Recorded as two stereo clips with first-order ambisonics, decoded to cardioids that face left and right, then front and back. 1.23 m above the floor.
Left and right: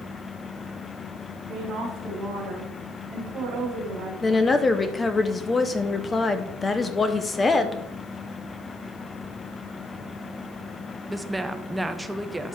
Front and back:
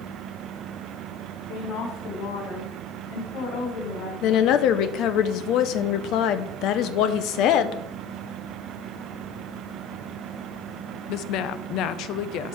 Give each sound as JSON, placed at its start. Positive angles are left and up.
{"t": 1.5, "sound": "a woman speaking", "azimuth_deg": -25, "distance_m": 5.0}
{"t": 4.2, "sound": "a woman speaking", "azimuth_deg": 15, "distance_m": 0.6}
{"t": 11.1, "sound": "a woman speaking", "azimuth_deg": -10, "distance_m": 0.5}